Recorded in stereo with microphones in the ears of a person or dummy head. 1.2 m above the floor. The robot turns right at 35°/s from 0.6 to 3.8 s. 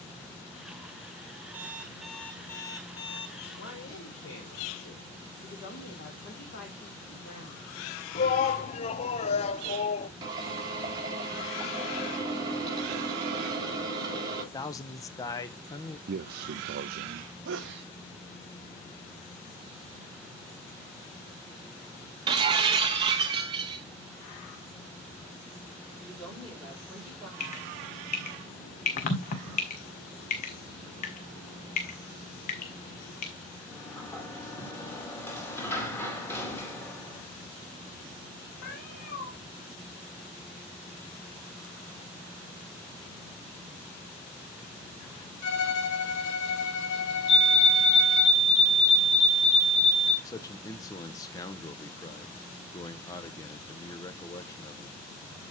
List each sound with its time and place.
1.5 s an alarm clock: 15° right, 0.7 m; by 3.5 s 50° left, 0.7 m
3.6 s a man speaking: 80° left, 4.5 m; by 5.1 s 70° left (ahead or behind), 4.5 m
5.4 s a woman speaking: 55° left (ahead or behind), 3 m
8.2 s a shout: 35° left (ahead or behind), 0.7 m
10.2 s a drill: 25° right (ahead or behind), 4.5 m
14.5 s a man speaking: 20° left (ahead or behind), 0.6 m
16.1 s a man speaking: 55° right (ahead or behind), 0.5 m
17.4 s a sneeze: 70° right (ahead or behind), 0.7 m
22.3 s breaking glass: 25° right (ahead or behind), 0.6 m
26.0 s a woman speaking: centre (ahead or behind), 5 m
27.4 s dripping: 50° left (ahead or behind), 1.5 m
33.7 s a sliding door: 15° left (ahead or behind), 2 m
38.6 s a cat meowing: 60° left (ahead or behind), 3 m
45.4 s a violin: 70° left (ahead or behind), 3.5 m
47.3 s a fire alarm: 50° left (ahead or behind), 2 m
50.2 s a man speaking: 15° left (ahead or behind), 0.6 m